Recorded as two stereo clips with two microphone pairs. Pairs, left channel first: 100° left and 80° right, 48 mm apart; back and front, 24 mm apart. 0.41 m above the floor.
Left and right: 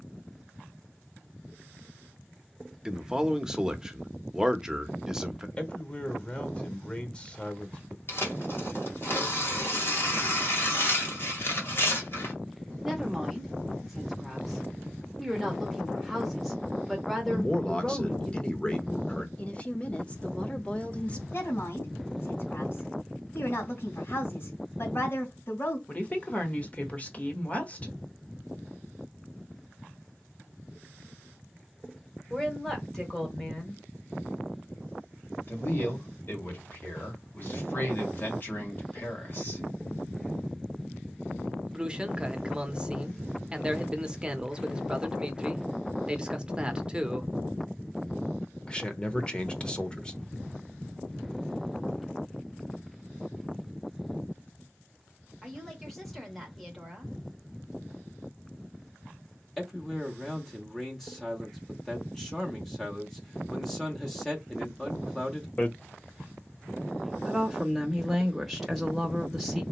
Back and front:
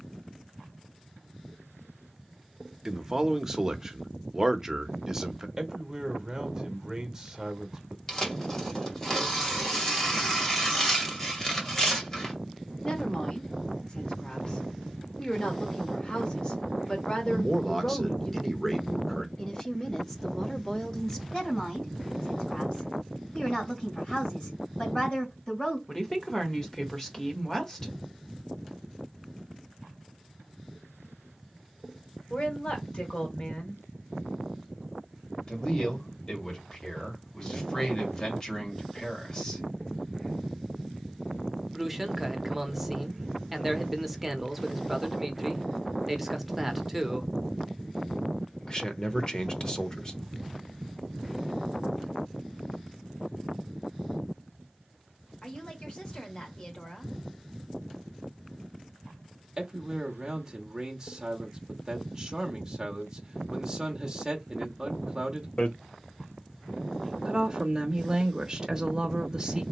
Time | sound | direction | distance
2.9 | a man speaking | 30° right | 0.8 m
5.6 | a man speaking | 50° left | 1.1 m
8.1 | tearing paper | 115° left | 1.8 m
12.8 | a woman speaking | 170° right | 1.1 m
17.3 | a man speaking | 110° left | 0.8 m
19.4 | a woman speaking | 135° left | 0.9 m
21.3 | a woman speaking | 135° left | 2 m
25.9 | a woman speaking | 130° left | 1.3 m
32.3 | a woman speaking | straight behind | 1.9 m
35.5 | a man speaking | 125° left | 2.0 m
41.7 | a man speaking | 65° right | 0.8 m
48.7 | a man speaking | 155° left | 0.9 m
55.4 | a woman speaking | 175° right | 1.5 m
59.6 | a man speaking | 20° left | 0.9 m
65.6 | hammering | 155° left | 0.8 m
67.2 | a woman speaking | straight ahead | 0.8 m